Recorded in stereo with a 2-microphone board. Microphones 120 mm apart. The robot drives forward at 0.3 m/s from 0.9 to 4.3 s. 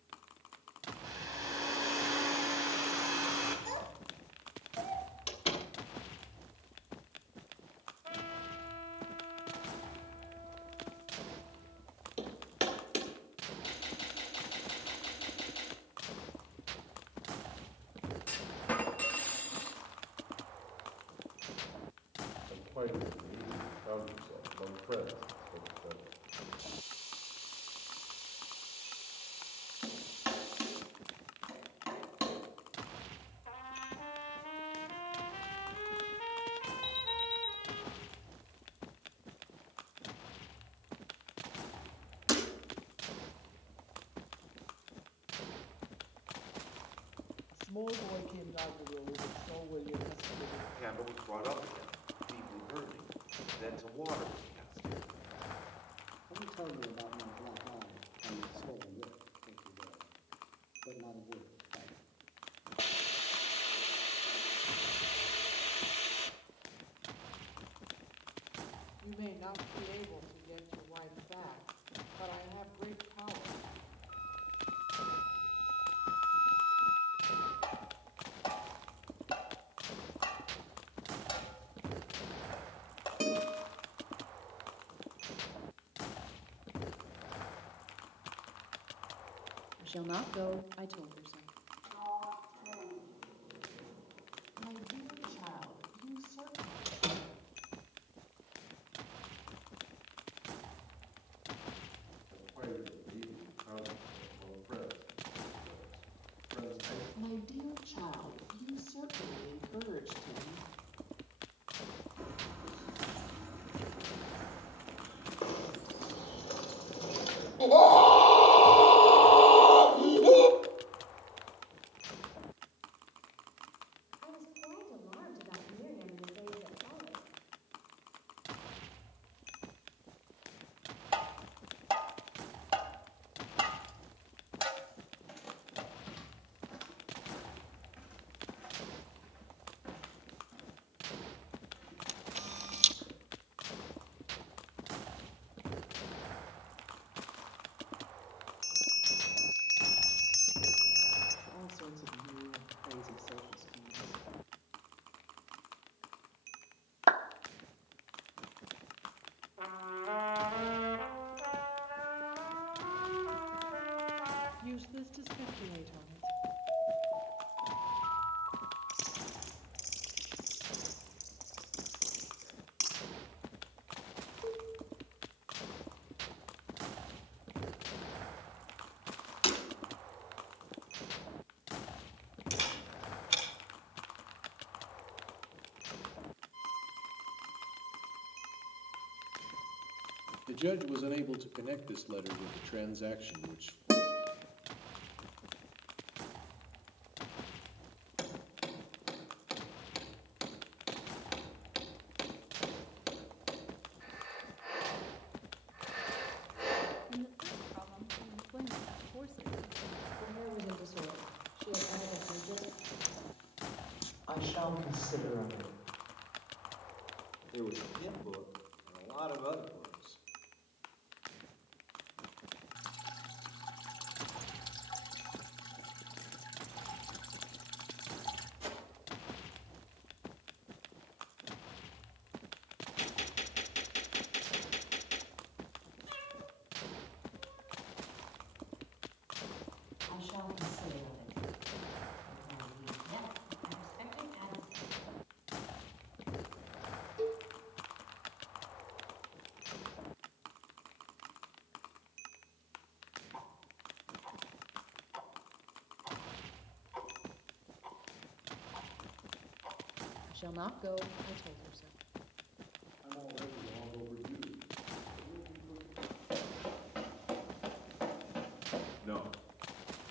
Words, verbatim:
Quite thousands of long threads. A small boy came down the road and saw William husbanding. The candle was brought up again, feebly burning. Then some water was cast in. Let me tell you about my black eye and my swollen lip, if you will, but not a word. You may not be able to get your wife back, but I have great power. I shall not go, I told her so. My dear child, you certainly should. Acquainted meeting thousands among friends instead of friends. Friends anxious. My dear child, you certainly encouraged him. All sorts of new and crazy social schemes. Useless to speculate on it. The judge was unable to connect this letter with the transaction which... In the first problem, the employment of forces is... Her hair was in disorder. She had evidently just... I shall consider of it. There was a hymn book and a lot of other books. I shall consider of it. Reply you. Yes, my respected adversary. I shall not go, I told her so. I'm already long overdue, but it will be quick. No.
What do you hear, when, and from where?
1.0 s a hair dryer: 30° right (ahead or behind), 3 m; by 3.5 s 25° right (ahead or behind), 3.5 m
3.6 s a child speaking: 85° left, 2.5 m; by 5.1 s 90° left, 2.5 m
5.3 s a door slam: 55° left (ahead or behind), 1.1 m
8.0 s a trumpet: 85° right, 2.5 m
12.2 s hammering: 70° right (ahead or behind), 1.9 m
13.6 s a gunshot: 45° left (ahead or behind), 6.5 m
18.3 s a clunk: 15° left (ahead or behind), 1.1 m
22.5 s a man speaking: 75° right (ahead or behind), 3 m
26.6 s frying: 60° left (ahead or behind), 2 m
29.8 s hammering: 25° right (ahead or behind), 3.5 m
33.5 s a trumpet: 75° left (ahead or behind), 1.3 m
36.8 s an alarm: 10° left (ahead or behind), 3 m
42.3 s breaking glass: 30° right (ahead or behind), 2.5 m
47.5 s a woman speaking: 65° left (ahead or behind), 0.8 m
50.8 s a man speaking: centre (ahead or behind), 3 m
56.3 s a man speaking: 40° left (ahead or behind), 1.8 m
62.8 s a hiss: 60° left (ahead or behind), 1.0 m
69.0 s a woman speaking: 50° left (ahead or behind), 1.7 m
74.1 s a flute: 55° left (ahead or behind), 3 m
77.6 s tapping: 45° left (ahead or behind), 1.9 m
83.2 s a guitar: 80° right, 3.5 m
89.8 s a woman speaking: 60° right (ahead or behind), 1.3 m
91.8 s a sliding door: 60° right (ahead or behind), 1.8 m
94.6 s a woman speaking: 10° left (ahead or behind), 4.5 m
96.8 s a door slam: 65° right (ahead or behind), 2.5 m
102.3 s a man speaking: 30° right (ahead or behind), 8 m
107.2 s a woman speaking: 55° left (ahead or behind), 1.9 m
112.2 s a bird: 20° right (ahead or behind), 1.7 m
115.4 s knocking: 55° left (ahead or behind), 2.5 m
117.6 s a scream: 70° left (ahead or behind), 1.8 m
124.2 s a woman speaking: 25° left (ahead or behind), 4 m
131.1 s tapping: 45° right (ahead or behind), 1.3 m
135.1 s footsteps: centre (ahead or behind), 1.4 m; by 143.1 s 15° right (ahead or behind), 7 m
142.1 s a camera shutter: 70° right (ahead or behind), 0.5 m
148.6 s a bell: 30° left (ahead or behind), 0.6 m
151.4 s a woman speaking: 30° left (ahead or behind), 1.6 m
157.1 s a clap: 80° right, 0.5 m
159.6 s a trumpet: 65° right (ahead or behind), 1.9 m
164.6 s a woman speaking: 55° right (ahead or behind), 0.9 m
166.2 s an alarm: 30° left (ahead or behind), 4.5 m
168.9 s typing on a keyboard: 75° left (ahead or behind), 4.5 m
174.4 s a cowbell: 65° left (ahead or behind), 4.5 m
179.4 s breaking glass: 55° left (ahead or behind), 2.0 m
182.5 s a camera shutter: 60° right (ahead or behind), 4.5 m
186.5 s a violin: 85° left, 2 m
190.5 s a man speaking: 55° right (ahead or behind), 1.0 m
193.9 s a guitar: 25° right (ahead or behind), 0.6 m
198.2 s hammering: centre (ahead or behind), 2 m
204.0 s breathing: 5° right (ahead or behind), 8 m
207.1 s a woman speaking: 10° right (ahead or behind), 1.6 m
210.2 s a woman speaking: 70° right (ahead or behind), 2.5 m
211.7 s frying: 50° left (ahead or behind), 0.8 m
214.3 s a woman speaking: 40° left (ahead or behind), 4.5 m
217.5 s a man speaking: 50° left (ahead or behind), 2 m
222.8 s dripping: 45° left (ahead or behind), 0.9 m
228.6 s a whoosh: 50° right (ahead or behind), 2.5 m
233.0 s a gunshot: 80° left, 0.7 m
236.1 s a cat meowing: 65° right (ahead or behind), 1.9 m
240.1 s a woman speaking: 55° left (ahead or behind), 5.5 m
243.0 s a woman speaking: 75° right (ahead or behind), 6 m
247.2 s a cowbell: 30° right (ahead or behind), 4.5 m
253.3 s ticking: 5° right (ahead or behind), 2.5 m
260.3 s a woman speaking: 35° right (ahead or behind), 1.0 m
263.0 s a man speaking: 5° right (ahead or behind), 5 m
266.0 s running footsteps: centre (ahead or behind), 6 m; by 268.9 s 5° right (ahead or behind), 9.5 m
269.0 s a man speaking: 25° right (ahead or behind), 1.8 m